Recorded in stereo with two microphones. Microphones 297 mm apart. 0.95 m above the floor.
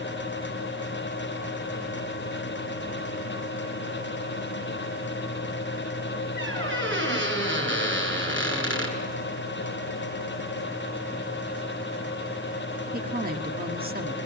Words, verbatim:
He climbed upon the summit.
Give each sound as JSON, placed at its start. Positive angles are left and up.
{"t": 6.4, "sound": "a squeak", "side_deg": -40, "distance_m": 6.5}
{"t": 12.9, "sound": "a woman speaking", "side_deg": -30, "distance_m": 1.9}